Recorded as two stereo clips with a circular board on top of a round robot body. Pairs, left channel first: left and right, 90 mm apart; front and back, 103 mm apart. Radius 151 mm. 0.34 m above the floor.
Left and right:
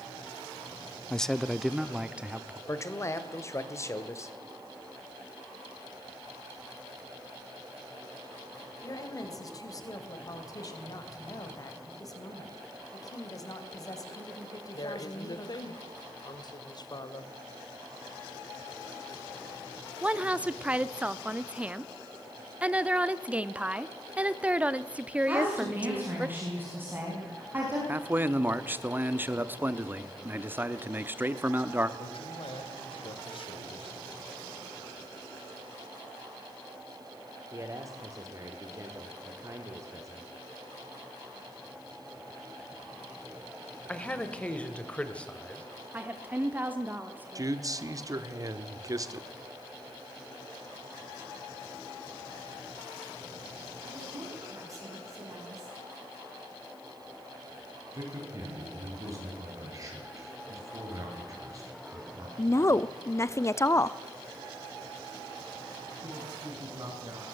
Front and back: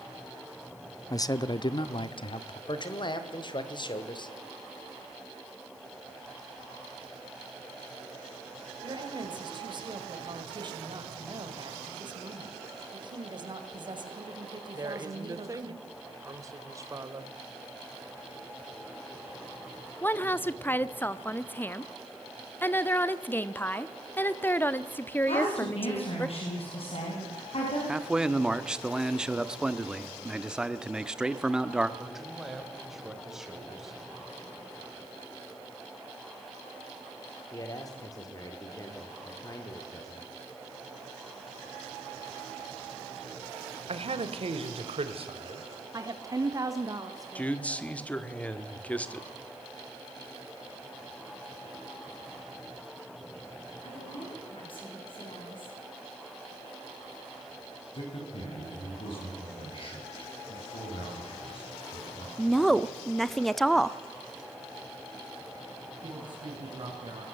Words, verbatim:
I said that I did not like to have... Bertram laughed and shrugged his shoulders. Leathermans is too skillful a politician not to know that at this moment the king does not possess one hundred fifty thousand... There isn't a thing, answered his father. One house would pride itself on its ham, another on its game pie, and a third on its superior furniture. Halfway in the march, the land showed up splendidly, and I decided to make straight for Mount Dartmoor. He had asked Missus Mary to be gentle and kind to his cousin. I had occasion to criticize. I have ten thousand dollars. Jude seized her hand and kissed it. No, nothing at all.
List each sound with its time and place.
1.1 s a man speaking: 15° left, 0.9 m; by 2.6 s 15° right, 1.4 m
2.7 s a man speaking: 35° left, 2.0 m
8.8 s a woman speaking: 140° left, 3 m
14.7 s a woman speaking: 125° left, 1.9 m
20.0 s a woman speaking: 35° right, 1.0 m
25.3 s a woman speaking: 20° right, 5 m
27.9 s a man speaking: 110° right, 1.2 m
32.0 s a man speaking: 95° left, 2.5 m
37.5 s a man speaking: 45° right, 2 m
43.9 s a man speaking: 170° left, 2.0 m
45.9 s a woman speaking: 145° right, 1.3 m
47.4 s a man speaking: 70° right, 1.7 m
53.8 s a woman speaking: 35° right, 7.5 m
57.9 s a man speaking: 35° right, 7.5 m
62.4 s a woman speaking: 85° left, 0.9 m
66.0 s a man speaking: 140° right, 4.5 m